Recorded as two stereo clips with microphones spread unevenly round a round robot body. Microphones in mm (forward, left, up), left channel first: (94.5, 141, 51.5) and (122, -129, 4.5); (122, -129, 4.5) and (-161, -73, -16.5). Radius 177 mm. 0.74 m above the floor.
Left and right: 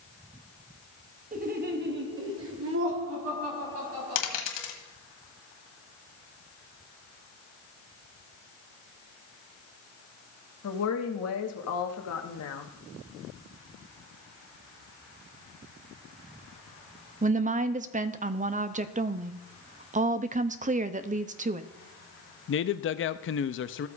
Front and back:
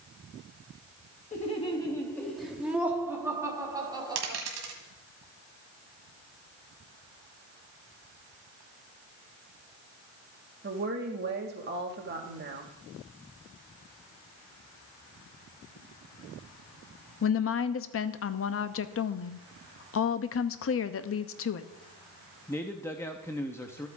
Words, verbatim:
Her worrying ways were all forgotten now. When the mind is bent on one object only, all becomes clear that leads to it. Native dugout canoes are sur-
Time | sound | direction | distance
1.3 | laughter | 65° right | 1.3 m
4.2 | a dropped coin | 120° left | 1.6 m
10.6 | a woman speaking | 125° left | 1.2 m
17.2 | a woman speaking | 40° right | 0.6 m
22.5 | a man speaking | 70° left | 0.6 m